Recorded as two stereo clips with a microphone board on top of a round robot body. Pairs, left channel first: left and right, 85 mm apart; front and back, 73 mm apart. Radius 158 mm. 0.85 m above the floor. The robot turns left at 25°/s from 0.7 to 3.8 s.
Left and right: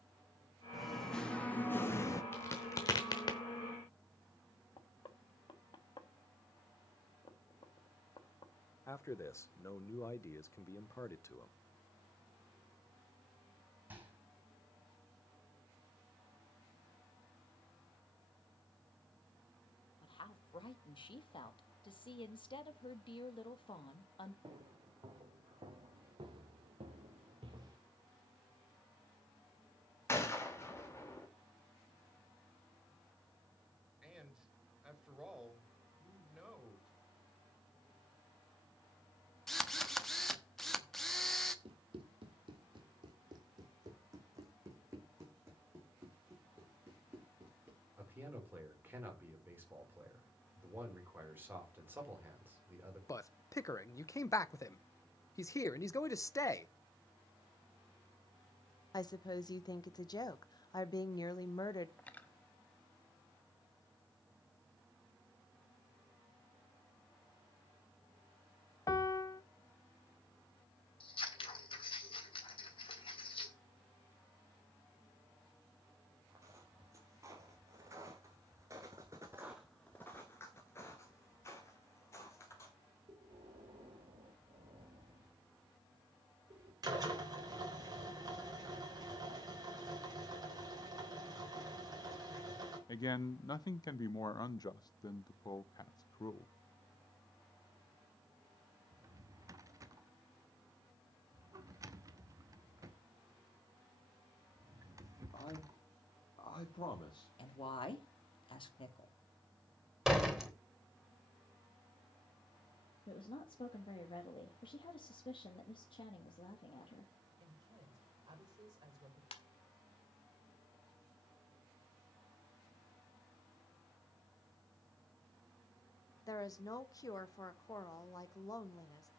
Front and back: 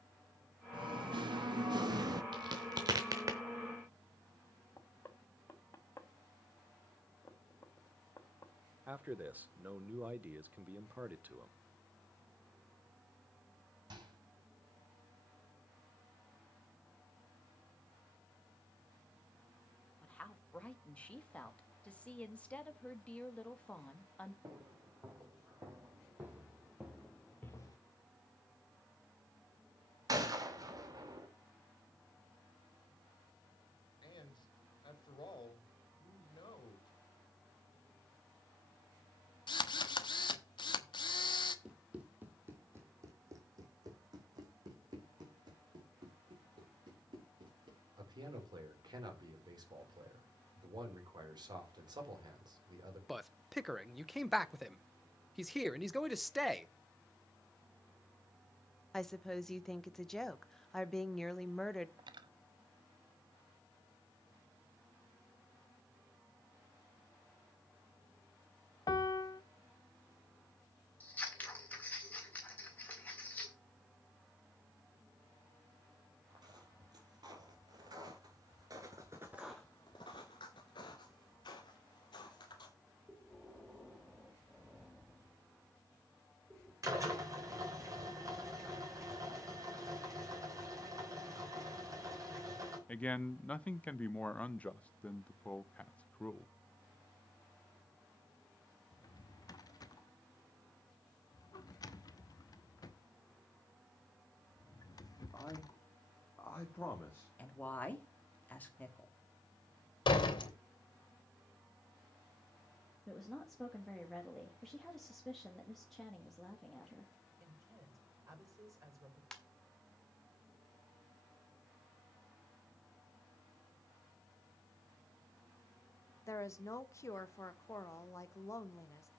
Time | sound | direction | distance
0.7 | singing | straight behind | 0.8 m
2.3 | a crack | 155° left | 0.8 m
4.8 | knocking | 55° left | 1.5 m
8.9 | a man speaking | 125° left | 0.8 m
13.9 | a microwave | 160° right | 5.5 m
20.0 | a woman speaking | 75° left | 1.7 m
24.4 | footsteps | 135° right | 4.5 m
30.1 | a gunshot | 145° left | 2.5 m
34.0 | a man speaking | 10° right | 3 m
39.5 | a drill | straight ahead | 1.3 m
41.6 | running footsteps | 100° right | 1.7 m
48.0 | a man speaking | 160° right | 4.5 m
53.1 | a man speaking | 90° left | 0.9 m
58.9 | a woman speaking | 85° left | 1.1 m
62.0 | cutlery clinking | 160° left | 0.8 m
68.9 | a piano | 35° left | 0.5 m
71.0 | scissors | 70° left | 3 m
76.3 | footsteps | 150° right | 2 m
83.1 | breathing | 90° right | 3 m
86.8 | a drill | 135° right | 4 m
92.9 | a man speaking | 65° left | 0.7 m
98.9 | a drawer | 40° right | 0.9 m
105.3 | a man speaking | 65° left | 1.9 m
107.4 | a woman speaking | 70° left | 2.0 m
110.0 | a door slam | 5° right | 3 m
113.1 | a woman speaking | 85° left | 1.9 m
117.4 | a woman speaking | 130° right | 5 m
119.3 | a ringtone | 85° left | 1.6 m
126.3 | a woman speaking | 45° left | 1.1 m